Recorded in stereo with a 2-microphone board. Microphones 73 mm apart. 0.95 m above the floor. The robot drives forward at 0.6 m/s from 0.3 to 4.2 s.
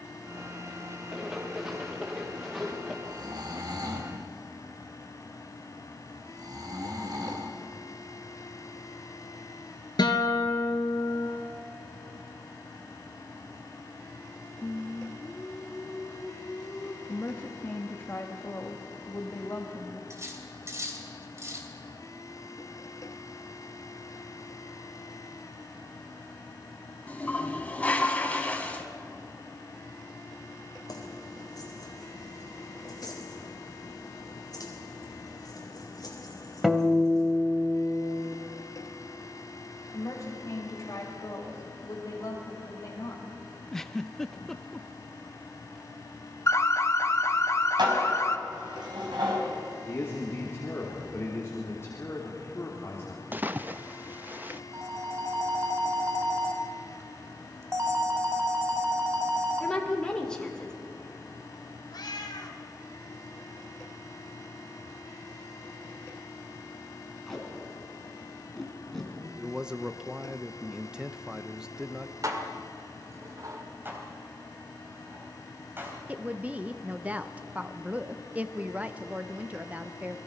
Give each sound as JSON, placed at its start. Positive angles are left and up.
{"t": 1.1, "sound": "running footsteps", "side_deg": -15, "distance_m": 5.5}
{"t": 3.0, "sound": "snoring", "side_deg": -75, "distance_m": 2.5}
{"t": 10.0, "sound": "a guitar", "side_deg": 75, "distance_m": 3.5}
{"t": 14.6, "sound": "singing", "side_deg": 20, "distance_m": 0.9}
{"t": 17.1, "sound": "a woman speaking", "side_deg": 30, "distance_m": 1.5}
{"t": 20.1, "sound": "cutlery clinking", "side_deg": -40, "distance_m": 3.0}
{"t": 27.1, "sound": "a toilet flushing", "side_deg": 20, "distance_m": 1.8}
{"t": 30.9, "sound": "keys jangling", "side_deg": 60, "distance_m": 3.5}
{"t": 36.6, "sound": "a guitar", "side_deg": -5, "distance_m": 2.0}
{"t": 39.9, "sound": "a woman speaking", "side_deg": 45, "distance_m": 5.5}
{"t": 43.7, "sound": "a giggle", "side_deg": 5, "distance_m": 0.6}
{"t": 46.5, "sound": "an alarm", "side_deg": 40, "distance_m": 0.8}
{"t": 47.8, "sound": "dishes clattering", "side_deg": -80, "distance_m": 4.5}
{"t": 49.9, "sound": "a man speaking", "side_deg": 35, "distance_m": 3.0}
{"t": 53.3, "sound": "a splash", "side_deg": -25, "distance_m": 0.5}
{"t": 54.7, "sound": "a phone ringing", "side_deg": -40, "distance_m": 1.7}
{"t": 59.6, "sound": "a woman speaking", "side_deg": 10, "distance_m": 3.0}
{"t": 61.9, "sound": "a cat meowing", "side_deg": 80, "distance_m": 2.0}
{"t": 67.3, "sound": "tape being pulled", "side_deg": 5, "distance_m": 4.5}
{"t": 69.4, "sound": "a man speaking", "side_deg": -10, "distance_m": 0.8}
{"t": 72.2, "sound": "dishes clattering", "side_deg": -50, "distance_m": 2.0}
{"t": 73.8, "sound": "dishes clattering", "side_deg": -30, "distance_m": 4.0}
{"t": 76.1, "sound": "a woman speaking", "side_deg": -20, "distance_m": 0.8}